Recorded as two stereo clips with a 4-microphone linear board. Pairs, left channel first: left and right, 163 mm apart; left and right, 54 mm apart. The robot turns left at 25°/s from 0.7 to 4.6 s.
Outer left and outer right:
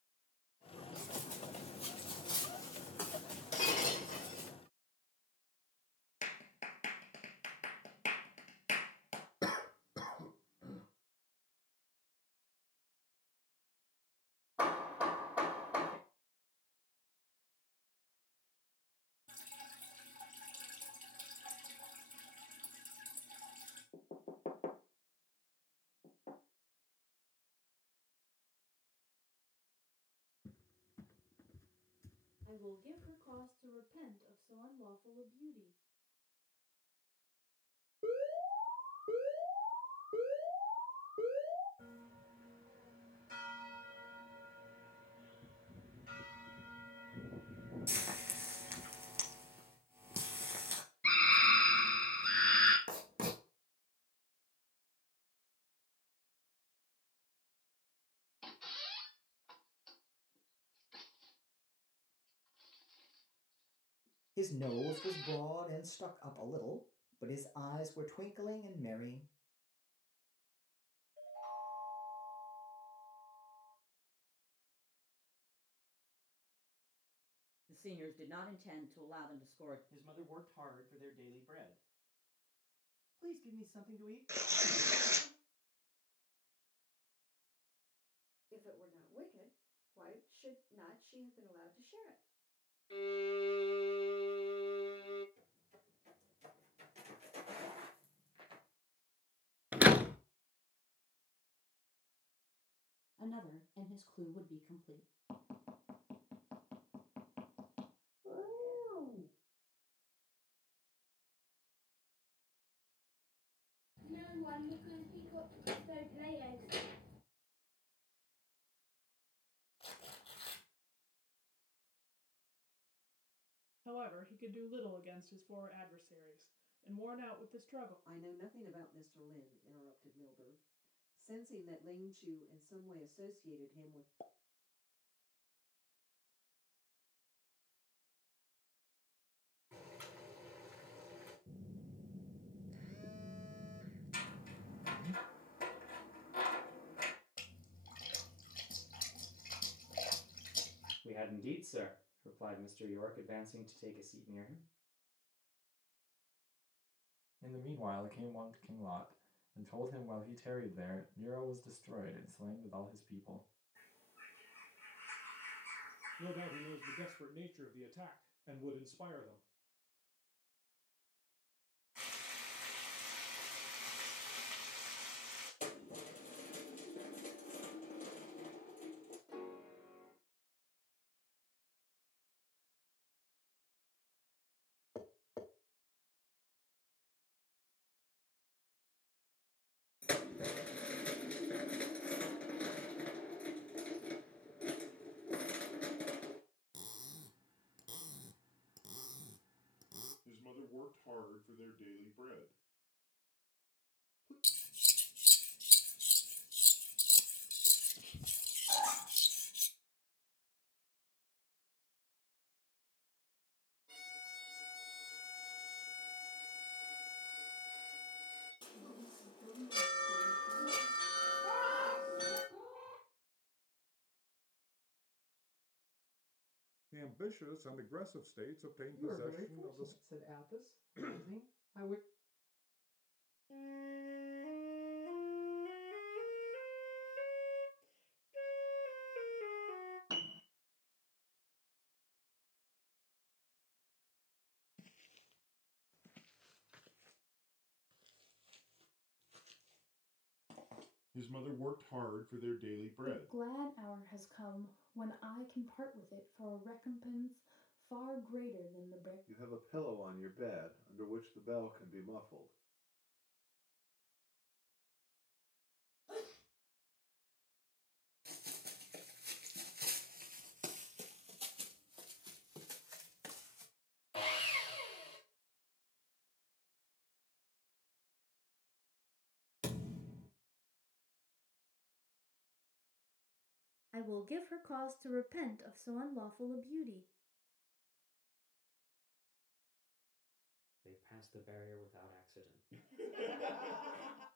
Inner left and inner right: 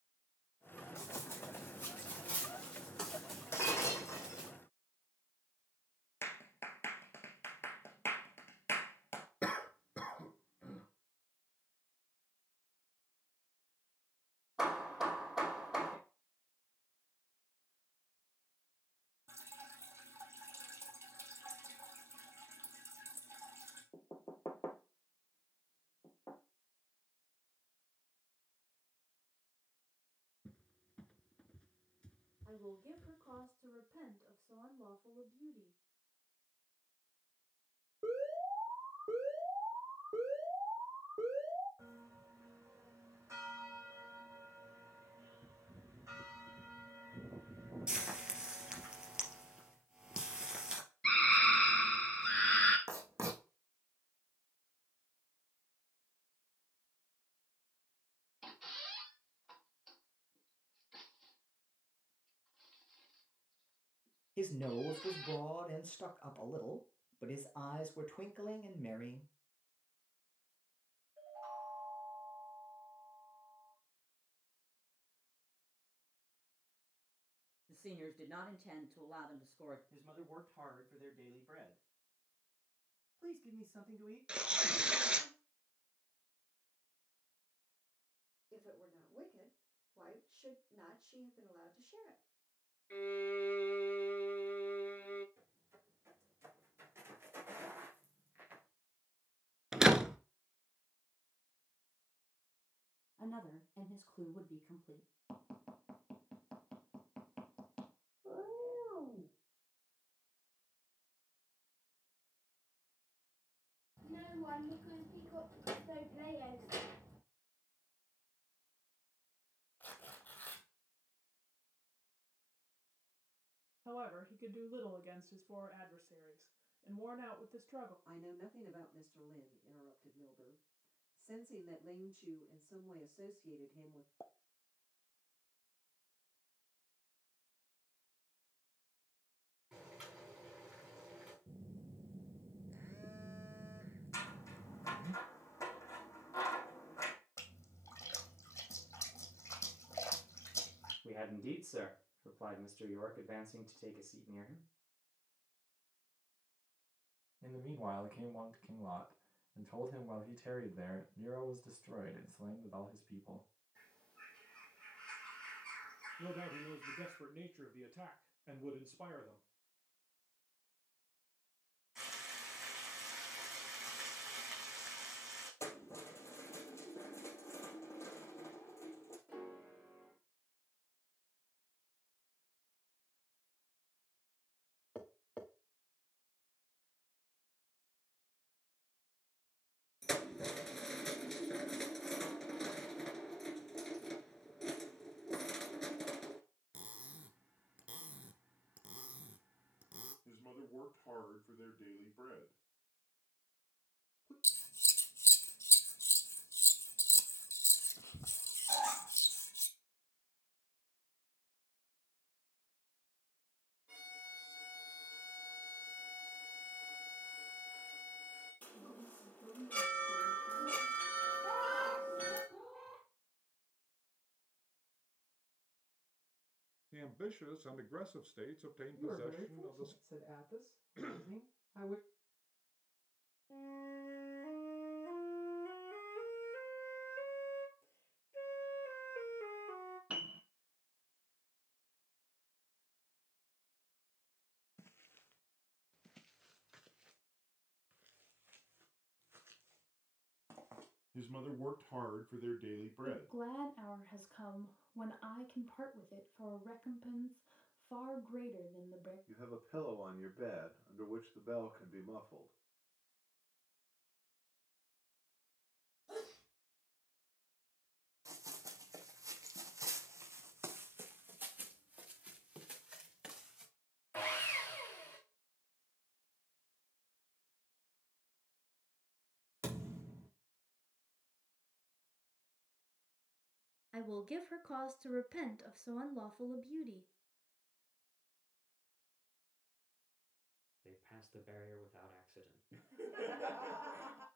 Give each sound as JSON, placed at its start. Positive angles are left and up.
{"t": 0.9, "sound": "running footsteps", "side_deg": 55, "distance_m": 5.0}
{"t": 3.5, "sound": "breaking glass", "side_deg": 45, "distance_m": 2.5}
{"t": 6.2, "sound": "a clap", "side_deg": 50, "distance_m": 1.4}
{"t": 9.4, "sound": "a cough", "side_deg": 25, "distance_m": 1.6}
{"t": 14.6, "sound": "hammering", "side_deg": -10, "distance_m": 3.0}
{"t": 19.3, "sound": "dripping", "side_deg": -55, "distance_m": 2.0}
{"t": 23.9, "sound": "knocking", "side_deg": 55, "distance_m": 1.6}
{"t": 30.4, "sound": "a cupboard door", "side_deg": 20, "distance_m": 0.6}
{"t": 32.5, "sound": "a woman speaking", "side_deg": -55, "distance_m": 3.5}
{"t": 38.0, "sound": "an alarm", "side_deg": -60, "distance_m": 3.5}
{"t": 41.8, "sound": "a bell", "side_deg": -60, "distance_m": 4.0}
{"t": 47.9, "sound": "frying", "side_deg": -15, "distance_m": 2.5}
{"t": 51.0, "sound": "a scream", "side_deg": 10, "distance_m": 2.0}
{"t": 52.9, "sound": "writing", "side_deg": -60, "distance_m": 3.0}
{"t": 58.4, "sound": "a squeak", "side_deg": 0, "distance_m": 2.0}
{"t": 64.4, "sound": "a man speaking", "side_deg": 20, "distance_m": 1.9}
{"t": 71.2, "sound": "a chime", "side_deg": -50, "distance_m": 5.0}
{"t": 77.7, "sound": "a woman speaking", "side_deg": -10, "distance_m": 1.7}
{"t": 79.9, "sound": "a man speaking", "side_deg": -30, "distance_m": 5.5}
{"t": 84.3, "sound": "tearing paper", "side_deg": -20, "distance_m": 1.1}
{"t": 88.5, "sound": "a woman speaking", "side_deg": -10, "distance_m": 4.0}
{"t": 92.9, "sound": "a violin", "side_deg": 35, "distance_m": 0.5}
{"t": 95.4, "sound": "footsteps", "side_deg": -50, "distance_m": 4.5}
{"t": 99.7, "sound": "a door slam", "side_deg": -10, "distance_m": 0.8}
{"t": 103.2, "sound": "a woman speaking", "side_deg": 35, "distance_m": 2.5}
{"t": 105.3, "sound": "tapping", "side_deg": 10, "distance_m": 2.0}
{"t": 108.2, "sound": "a cat meowing", "side_deg": -55, "distance_m": 5.0}
{"t": 114.0, "sound": "a child speaking", "side_deg": -70, "distance_m": 3.0}
{"t": 119.8, "sound": "tearing paper", "side_deg": 35, "distance_m": 2.0}
{"t": 123.8, "sound": "a woman speaking", "side_deg": -55, "distance_m": 2.5}
{"t": 128.1, "sound": "a woman speaking", "side_deg": -20, "distance_m": 4.5}
{"t": 134.2, "sound": "a pop", "side_deg": 60, "distance_m": 0.7}
{"t": 139.7, "sound": "boiling", "side_deg": -15, "distance_m": 5.5}
{"t": 141.5, "sound": "a phone buzzing", "side_deg": -50, "distance_m": 0.6}
{"t": 144.1, "sound": "scissors", "side_deg": 60, "distance_m": 2.0}
{"t": 147.4, "sound": "a splash", "side_deg": 60, "distance_m": 1.9}
{"t": 151.0, "sound": "a man speaking", "side_deg": -45, "distance_m": 4.0}
{"t": 157.4, "sound": "a man speaking", "side_deg": -20, "distance_m": 5.5}
{"t": 163.8, "sound": "a bird", "side_deg": 15, "distance_m": 2.5}
{"t": 166.2, "sound": "a man speaking", "side_deg": -25, "distance_m": 1.6}
{"t": 171.9, "sound": "frying", "side_deg": -10, "distance_m": 4.5}
{"t": 175.6, "sound": "keys jangling", "side_deg": 55, "distance_m": 2.0}
{"t": 179.3, "sound": "a piano", "side_deg": -25, "distance_m": 5.0}
{"t": 184.9, "sound": "tapping", "side_deg": 20, "distance_m": 2.0}
{"t": 190.0, "sound": "keys jangling", "side_deg": 10, "distance_m": 1.3}
{"t": 196.7, "sound": "cutlery clinking", "side_deg": -25, "distance_m": 0.9}
{"t": 200.2, "sound": "a man speaking", "side_deg": 50, "distance_m": 2.5}
{"t": 204.4, "sound": "scissors", "side_deg": 60, "distance_m": 0.5}
{"t": 208.7, "sound": "a squeak", "side_deg": -10, "distance_m": 3.0}
{"t": 213.9, "sound": "a violin", "side_deg": -25, "distance_m": 4.5}
{"t": 218.6, "sound": "a chime", "side_deg": 30, "distance_m": 3.0}
{"t": 221.4, "sound": "a cat meowing", "side_deg": -5, "distance_m": 1.5}
{"t": 226.9, "sound": "a man speaking", "side_deg": -20, "distance_m": 1.1}
{"t": 228.9, "sound": "a woman speaking", "side_deg": -30, "distance_m": 4.5}
{"t": 231.0, "sound": "a cough", "side_deg": 15, "distance_m": 1.2}
{"t": 233.5, "sound": "a flute", "side_deg": 50, "distance_m": 1.1}
{"t": 240.1, "sound": "a piano", "side_deg": -20, "distance_m": 0.8}
{"t": 244.8, "sound": "footsteps", "side_deg": 55, "distance_m": 1.0}
{"t": 251.1, "sound": "a man speaking", "side_deg": -30, "distance_m": 2.5}
{"t": 253.1, "sound": "a woman speaking", "side_deg": 20, "distance_m": 3.0}
{"t": 259.3, "sound": "a man speaking", "side_deg": -45, "distance_m": 5.0}
{"t": 266.1, "sound": "a sneeze", "side_deg": -5, "distance_m": 4.0}
{"t": 268.2, "sound": "running footsteps", "side_deg": -70, "distance_m": 1.8}
{"t": 274.1, "sound": "sawing", "side_deg": 35, "distance_m": 2.5}
{"t": 279.6, "sound": "a thud", "side_deg": -50, "distance_m": 4.5}
{"t": 283.9, "sound": "a woman speaking", "side_deg": -15, "distance_m": 1.3}
{"t": 290.8, "sound": "a man speaking", "side_deg": -20, "distance_m": 2.5}
{"t": 292.7, "sound": "laughter", "side_deg": -50, "distance_m": 1.8}